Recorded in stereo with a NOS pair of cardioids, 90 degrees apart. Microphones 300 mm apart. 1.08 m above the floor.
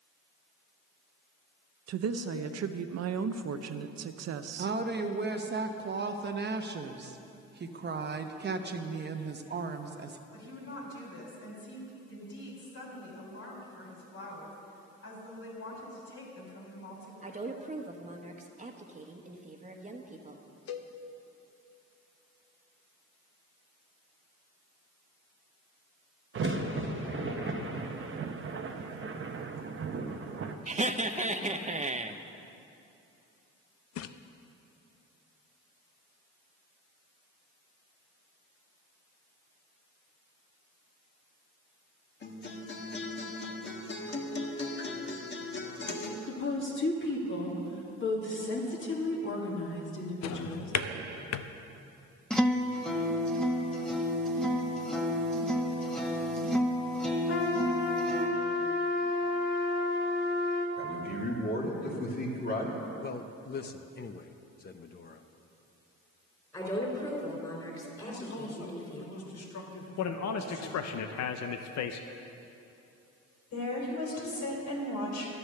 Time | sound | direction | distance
1.9 | a woman speaking | 55° right | 0.7 m
4.6 | a woman speaking | 35° right | 1.0 m
10.3 | a woman speaking | 50° left | 3.5 m
17.2 | a woman speaking | 25° right | 1.3 m
20.7 | a cowbell | 65° left | 0.8 m
26.4 | a crack | 40° right | 0.8 m
30.7 | laughter | 25° right | 0.6 m
34.0 | a splash | 55° left | 0.6 m
42.2 | a guitar | 35° left | 1.8 m
46.3 | a woman speaking | 40° left | 2.5 m
50.2 | a drawer | 65° left | 0.6 m
52.3 | a guitar | straight ahead | 1.4 m
57.3 | a trumpet | 40° left | 1.2 m
60.8 | a man speaking | 30° left | 2.5 m
63.0 | a man speaking | 35° left | 0.7 m
66.5 | a woman speaking | 10° left | 3.5 m
68.0 | a man speaking | 55° left | 2.5 m
70.0 | a man speaking | 65° left | 0.7 m
73.5 | a woman speaking | 70° left | 3.5 m